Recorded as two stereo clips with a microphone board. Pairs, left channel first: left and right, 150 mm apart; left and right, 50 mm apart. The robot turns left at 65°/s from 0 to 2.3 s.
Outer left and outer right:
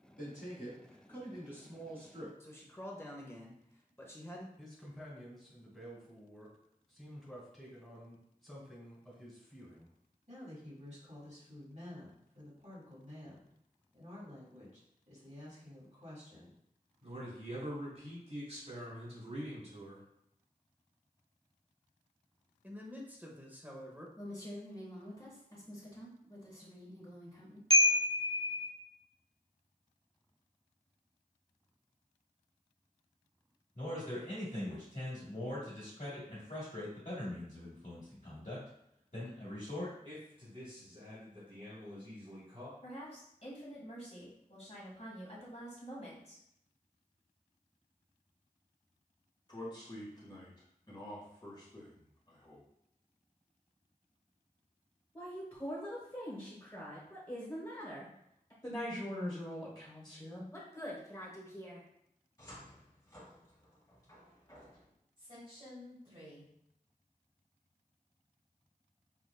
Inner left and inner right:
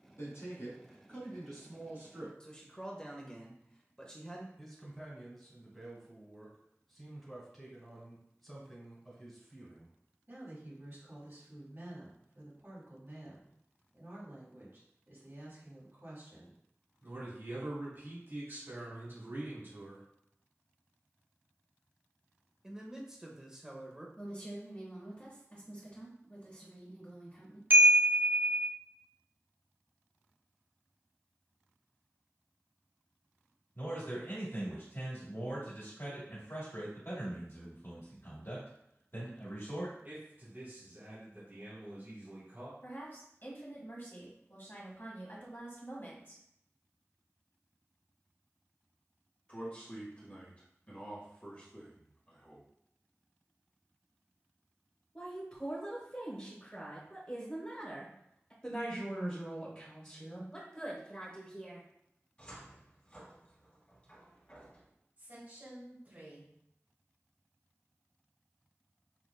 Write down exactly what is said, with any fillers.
Then take it, cut it into small strips. So she crawled down again, but she hadn't... His companions in the baleful work seemed to have taken on something of his feeling. Now the Hebrews call this food manna, for the particle man. In our language, is the asking of a question. Nor did he ever repeat the experiment of reading to her. In the midst of this, however... Will Monsieur remain long with us? Asked Mousqueton, with a serene and glowing countenance. Nor is there anything which tends more to discredit and frustrate the better means of influencing conduct than a resort. If to this is added that the animal is easily caught, perhaps infinite mercy will shine upon you at the last moment. Towards sleep tonight, and off first thing, I hope. Why, you poor little thing, she cried. What is the matter? The night orders are all that counts here. What good can I do here? Section three.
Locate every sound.
0.2 s a man speaking: 75° left, 2.5 m; by 2.3 s 65° right, 2.5 m
2.4 s a man speaking: 15° left (ahead or behind), 0.8 m
4.6 s a man speaking: centre (ahead or behind), 1.5 m
10.3 s a woman speaking: 55° right (ahead or behind), 2.5 m
17.0 s a man speaking: 45° right (ahead or behind), 2.5 m
22.6 s a man speaking: 10° right (ahead or behind), 0.9 m
24.2 s a woman speaking: 30° left (ahead or behind), 1.2 m
27.7 s a chime: 40° right (ahead or behind), 0.6 m
33.8 s a man speaking: 55° left (ahead or behind), 1.7 m
40.0 s a man speaking: 35° right (ahead or behind), 2 m
42.8 s a woman speaking: 45° left (ahead or behind), 1.7 m
49.5 s a man speaking: 30° left (ahead or behind), 1.4 m
55.1 s a woman speaking: 25° left (ahead or behind), 1.3 m
58.6 s a woman speaking: 25° left (ahead or behind), 1.1 m
60.5 s a woman speaking: 20° left (ahead or behind), 1.0 m
62.4 s a cupboard door: 25° left (ahead or behind), 1.9 m
65.2 s a woman speaking: 40° right (ahead or behind), 2.5 m